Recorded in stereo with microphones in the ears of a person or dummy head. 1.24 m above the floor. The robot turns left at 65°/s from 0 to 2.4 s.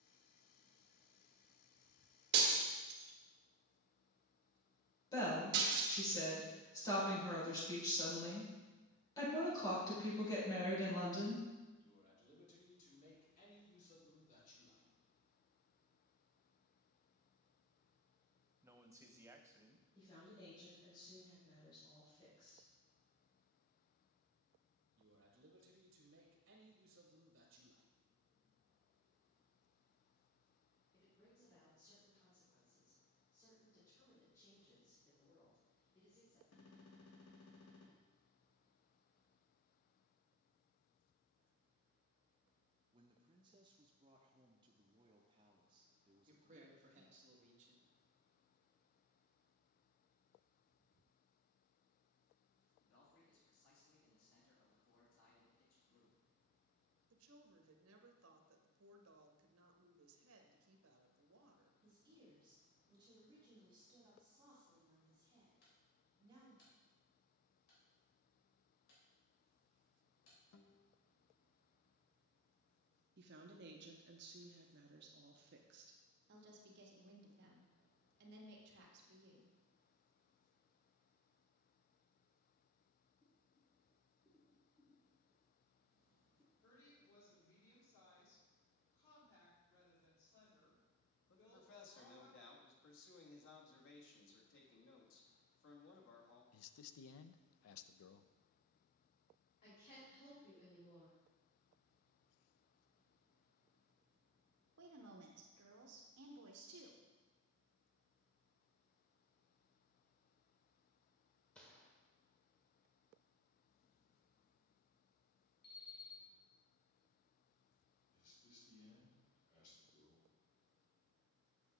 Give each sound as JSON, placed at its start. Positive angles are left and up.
{"t": 2.3, "sound": "breaking glass", "side_deg": -55, "distance_m": 1.7}
{"t": 5.1, "sound": "a woman speaking", "side_deg": 20, "distance_m": 4.5}
{"t": 11.8, "sound": "a man speaking", "side_deg": 45, "distance_m": 3.5}
{"t": 18.6, "sound": "a man speaking", "side_deg": -10, "distance_m": 0.8}
{"t": 19.9, "sound": "a woman speaking", "side_deg": 25, "distance_m": 3.5}
{"t": 25.0, "sound": "a man speaking", "side_deg": -65, "distance_m": 1.3}
{"t": 30.9, "sound": "a man speaking", "side_deg": 15, "distance_m": 4.0}
{"t": 36.5, "sound": "a gunshot", "side_deg": 75, "distance_m": 1.6}
{"t": 42.9, "sound": "a man speaking", "side_deg": -20, "distance_m": 0.6}
{"t": 46.3, "sound": "a man speaking", "side_deg": -40, "distance_m": 2.0}
{"t": 52.8, "sound": "a man speaking", "side_deg": 75, "distance_m": 2.5}
{"t": 57.1, "sound": "a woman speaking", "side_deg": -80, "distance_m": 1.3}
{"t": 61.8, "sound": "a woman speaking", "side_deg": -25, "distance_m": 3.0}
{"t": 65.6, "sound": "a clunk", "side_deg": 65, "distance_m": 3.5}
{"t": 70.5, "sound": "a guitar", "side_deg": 80, "distance_m": 0.8}
{"t": 73.2, "sound": "a woman speaking", "side_deg": -55, "distance_m": 0.8}
{"t": 76.3, "sound": "a woman speaking", "side_deg": -60, "distance_m": 1.7}
{"t": 83.2, "sound": "boiling", "side_deg": 15, "distance_m": 3.0}
{"t": 86.6, "sound": "a woman speaking", "side_deg": 70, "distance_m": 3.5}
{"t": 91.3, "sound": "a man speaking", "side_deg": 75, "distance_m": 1.6}
{"t": 96.5, "sound": "a man speaking", "side_deg": 80, "distance_m": 0.5}
{"t": 99.6, "sound": "a woman speaking", "side_deg": 60, "distance_m": 3.0}
{"t": 104.8, "sound": "a woman speaking", "side_deg": -85, "distance_m": 0.9}
{"t": 111.5, "sound": "a gunshot", "side_deg": 5, "distance_m": 1.7}
{"t": 115.6, "sound": "an alarm clock", "side_deg": 50, "distance_m": 3.0}
{"t": 118.1, "sound": "a man speaking", "side_deg": 50, "distance_m": 3.0}